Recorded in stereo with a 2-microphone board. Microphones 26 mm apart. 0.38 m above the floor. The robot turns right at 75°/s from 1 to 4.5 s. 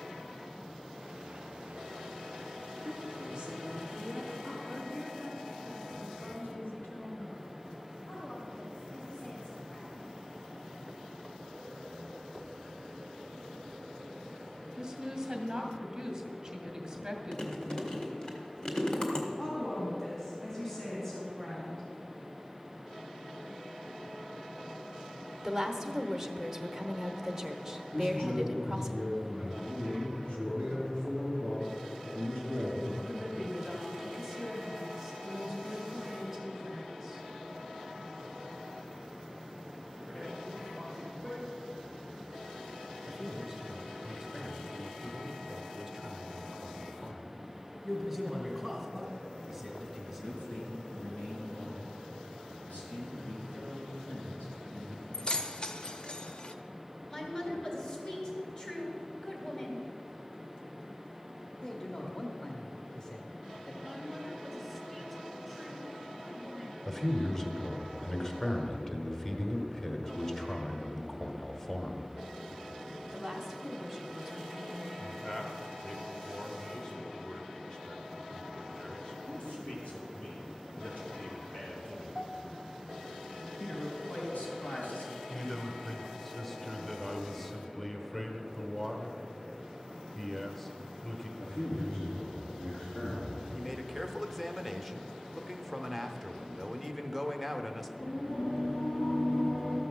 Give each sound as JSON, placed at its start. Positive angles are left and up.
{"t": 2.9, "sound": "a woman speaking", "azimuth_deg": -90, "distance_m": 4.5}
{"t": 4.6, "sound": "a woman speaking", "side_deg": 75, "distance_m": 4.0}
{"t": 8.1, "sound": "a woman speaking", "side_deg": 45, "distance_m": 1.7}
{"t": 14.8, "sound": "a woman speaking", "side_deg": -20, "distance_m": 2.0}
{"t": 17.3, "sound": "chewing", "side_deg": 35, "distance_m": 1.6}
{"t": 19.4, "sound": "a woman speaking", "side_deg": 10, "distance_m": 3.0}
{"t": 25.4, "sound": "a woman speaking", "side_deg": -15, "distance_m": 0.9}
{"t": 27.9, "sound": "a man speaking", "side_deg": 35, "distance_m": 4.0}
{"t": 33.0, "sound": "a woman speaking", "side_deg": -5, "distance_m": 2.5}
{"t": 40.0, "sound": "a man speaking", "side_deg": 25, "distance_m": 4.5}
{"t": 43.1, "sound": "a man speaking", "side_deg": -10, "distance_m": 1.2}
{"t": 47.8, "sound": "a man speaking", "side_deg": 5, "distance_m": 1.7}
{"t": 50.2, "sound": "a man speaking", "side_deg": 65, "distance_m": 4.0}
{"t": 55.1, "sound": "keys jangling", "side_deg": 35, "distance_m": 0.6}
{"t": 57.1, "sound": "a woman speaking", "side_deg": 30, "distance_m": 2.0}
{"t": 61.6, "sound": "a man speaking", "side_deg": 25, "distance_m": 0.9}
{"t": 63.8, "sound": "a woman speaking", "side_deg": 5, "distance_m": 2.0}
{"t": 66.8, "sound": "a man speaking", "side_deg": 20, "distance_m": 1.1}
{"t": 73.1, "sound": "a woman speaking", "side_deg": 0, "distance_m": 1.5}
{"t": 75.0, "sound": "a man speaking", "side_deg": 30, "distance_m": 1.2}
{"t": 79.3, "sound": "a man speaking", "side_deg": 50, "distance_m": 4.5}
{"t": 82.2, "sound": "a piano", "side_deg": 35, "distance_m": 0.7}
{"t": 83.6, "sound": "a man speaking", "side_deg": 70, "distance_m": 3.0}
{"t": 85.3, "sound": "a man speaking", "side_deg": 10, "distance_m": 1.0}
{"t": 91.4, "sound": "a man speaking", "side_deg": 30, "distance_m": 4.5}
{"t": 93.5, "sound": "a man speaking", "side_deg": 5, "distance_m": 0.8}
{"t": 98.0, "sound": "singing", "side_deg": 70, "distance_m": 3.5}